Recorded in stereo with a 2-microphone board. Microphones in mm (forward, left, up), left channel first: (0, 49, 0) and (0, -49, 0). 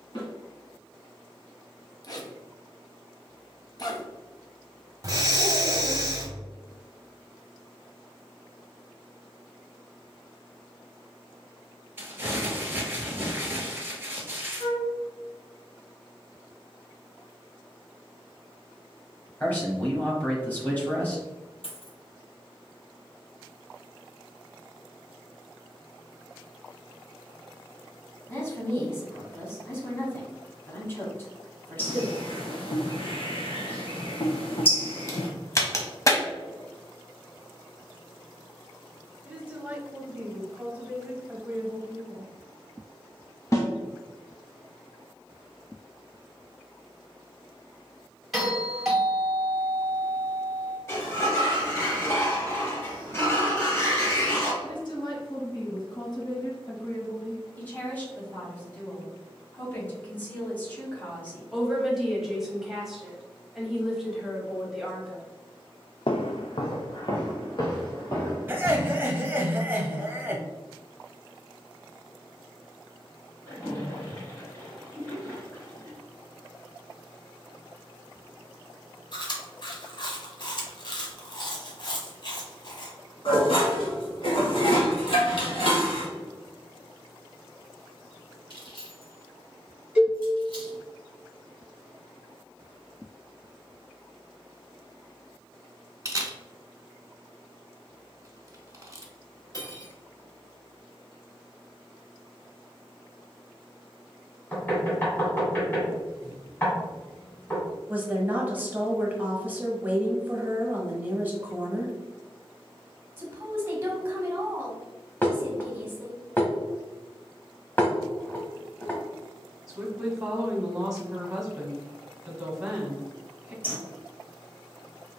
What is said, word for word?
Carson, will you operate the switch for us? As for me, said Porthos, I swear nothing, but I'm choked. For still. It is delightful to be with cultivated, agreeable people. Hoping to conceal its true cause, he over Medea Jason cast it, and he lifted her aboard the Argo. Was there not a stalwart officer waiting for her on the nearest corner? Suppose they don't come at all, she said piteously. Swiftly following the loss of her husband, the Dauphin,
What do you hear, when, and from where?
0.1 s a snare drum: 55° left (ahead or behind), 1.8 m
2.0 s a zipper: 40° left (ahead or behind), 0.7 m
5.0 s breathing: 40° right (ahead or behind), 0.8 m
12.0 s crumpling: 25° right (ahead or behind), 0.9 m
14.6 s a flute: 65° left (ahead or behind), 0.9 m
19.4 s a man speaking: 15° left (ahead or behind), 1.5 m
21.6 s a dropped coin: 70° left (ahead or behind), 1.2 m
28.3 s a woman speaking: 25° left (ahead or behind), 1.6 m
31.8 s a bird: 65° left (ahead or behind), 1.1 m
35.1 s a crack: 30° left (ahead or behind), 0.9 m
39.2 s a woman speaking: 15° right (ahead or behind), 1.3 m
43.5 s a snare drum: 30° left (ahead or behind), 0.9 m
48.3 s a doorbell: centre (ahead or behind), 1.9 m
50.9 s a sliding door: 25° left (ahead or behind), 1.5 m
54.6 s a woman speaking: 50° left (ahead or behind), 1.5 m
57.6 s a woman speaking: 20° left (ahead or behind), 1.8 m
61.5 s a woman speaking: 5° right (ahead or behind), 1.2 m
66.1 s footsteps: 65° left (ahead or behind), 0.5 m; by 69.1 s 35° left (ahead or behind), 3.5 m
68.5 s laughter: 20° right (ahead or behind), 1.0 m
73.5 s a splash: 30° left (ahead or behind), 1.7 m
79.1 s chewing: 50° left (ahead or behind), 1.0 m
83.2 s dishes clattering: 65° left (ahead or behind), 1.4 m
88.5 s keys jangling: 55° left (ahead or behind), 1.9 m
90.0 s a cowbell: 10° right (ahead or behind), 1.6 m
96.0 s a camera shutter: 35° right (ahead or behind), 0.8 m
99.5 s cutlery clinking: 35° left (ahead or behind), 1.6 m
104.5 s knocking: 20° left (ahead or behind), 1.7 m
107.9 s a woman speaking: 20° right (ahead or behind), 1.2 m
113.2 s a woman speaking: 25° right (ahead or behind), 1.4 m
115.2 s dishes clattering: 20° left (ahead or behind), 0.8 m
119.7 s a woman speaking: 10° right (ahead or behind), 1.6 m
123.6 s a bird: 20° left (ahead or behind), 1.4 m